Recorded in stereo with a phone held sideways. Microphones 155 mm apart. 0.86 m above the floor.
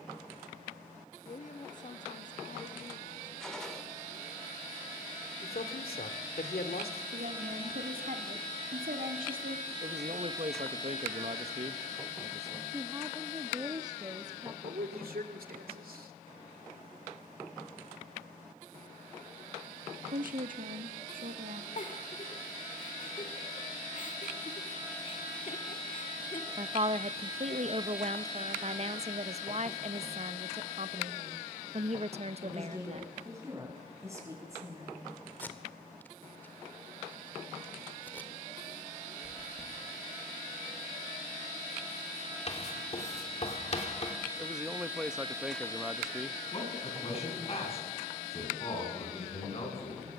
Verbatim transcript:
Maybe I'm not sometimes hiding. He thought himself that he had lost. The young man put his head out and said anxiously, "It was the only place I could think of, Your Majesty." He had under very strange working circumstances. Then she returned, shortly after. Her father had completely overwhelmed her by announcing that his wife and his son would accompany him when he returned to America. It was the only place I could think of, Your Majesty. What question asked?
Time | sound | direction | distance
1.2 | a woman speaking | 55° left (ahead or behind) | 1.5 m
3.4 | a gunshot | 5° left (ahead or behind) | 2 m
5.4 | a man speaking | 80° left | 2 m
7.1 | a woman speaking | 70° right (ahead or behind) | 2.5 m
9.8 | a man speaking | 45° right (ahead or behind) | 1.0 m
12.7 | a woman speaking | 25° right (ahead or behind) | 1.2 m
14.6 | a man speaking | 75° right (ahead or behind) | 2.5 m
20.1 | a woman speaking | 65° right (ahead or behind) | 1.6 m
21.8 | a giggle | 55° left (ahead or behind) | 2.0 m
26.6 | a woman speaking | 45° right (ahead or behind) | 0.7 m
32.4 | a woman speaking | 20° right (ahead or behind) | 6.5 m
35.4 | tape being pulled | 10° left (ahead or behind) | 1.6 m
39.2 | chewing | 70° left (ahead or behind) | 6.5 m
42.5 | writing | 45° left (ahead or behind) | 3 m
44.4 | a man speaking | 5° right (ahead or behind) | 0.6 m
46.5 | a man speaking | 40° left (ahead or behind) | 8.5 m